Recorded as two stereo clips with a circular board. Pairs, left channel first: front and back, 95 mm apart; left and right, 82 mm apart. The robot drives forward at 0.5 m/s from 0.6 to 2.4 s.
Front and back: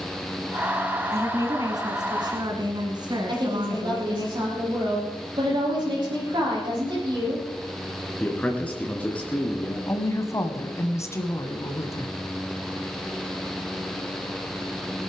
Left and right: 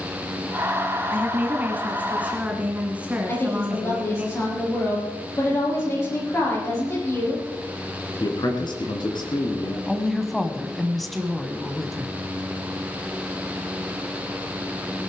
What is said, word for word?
I have made arrangements for cherubim and seraphs. I think it's the loveliest song in the world, but it always makes me cry, doesn't it, you? The apprentice loves it too. Only her father and Mister Rory were with her.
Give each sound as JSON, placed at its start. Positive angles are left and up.
{"t": 1.1, "sound": "a woman speaking", "azimuth_deg": -140, "distance_m": 1.2}
{"t": 3.3, "sound": "a woman speaking", "azimuth_deg": 145, "distance_m": 7.5}
{"t": 8.2, "sound": "a man speaking", "azimuth_deg": 75, "distance_m": 3.0}
{"t": 9.9, "sound": "a woman speaking", "azimuth_deg": 0, "distance_m": 1.2}